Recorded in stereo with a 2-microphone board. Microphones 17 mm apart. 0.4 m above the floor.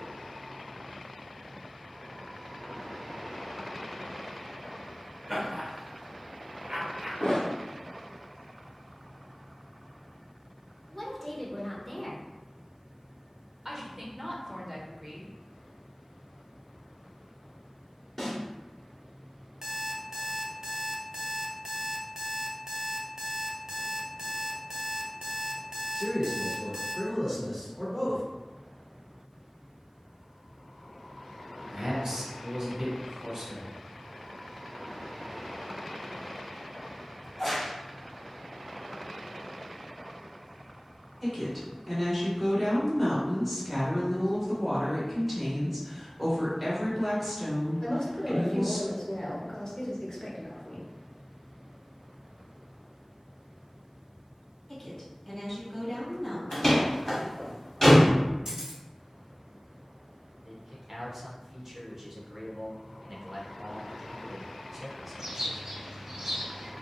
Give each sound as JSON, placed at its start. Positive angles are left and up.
{"t": 5.3, "sound": "laughter", "side_deg": -10, "distance_m": 0.9}
{"t": 7.2, "sound": "a thud", "side_deg": 55, "distance_m": 1.1}
{"t": 10.9, "sound": "a woman speaking", "side_deg": 15, "distance_m": 0.8}
{"t": 13.7, "sound": "a woman speaking", "side_deg": -30, "distance_m": 0.9}
{"t": 18.2, "sound": "a snare drum", "side_deg": 25, "distance_m": 1.5}
{"t": 19.6, "sound": "an alarm clock", "side_deg": -35, "distance_m": 0.6}
{"t": 25.9, "sound": "a man speaking", "side_deg": 5, "distance_m": 1.0}
{"t": 31.7, "sound": "a man speaking", "side_deg": -35, "distance_m": 1.9}
{"t": 37.2, "sound": "a crack", "side_deg": 10, "distance_m": 1.1}
{"t": 41.2, "sound": "a woman speaking", "side_deg": 5, "distance_m": 1.6}
{"t": 47.8, "sound": "a woman speaking", "side_deg": 50, "distance_m": 1.1}
{"t": 54.7, "sound": "a woman speaking", "side_deg": 10, "distance_m": 1.8}
{"t": 56.5, "sound": "a door slam", "side_deg": 15, "distance_m": 1.5}
{"t": 58.5, "sound": "a camera shutter", "side_deg": -40, "distance_m": 1.7}
{"t": 60.5, "sound": "a man speaking", "side_deg": -20, "distance_m": 0.9}
{"t": 65.2, "sound": "a bird", "side_deg": -45, "distance_m": 1.1}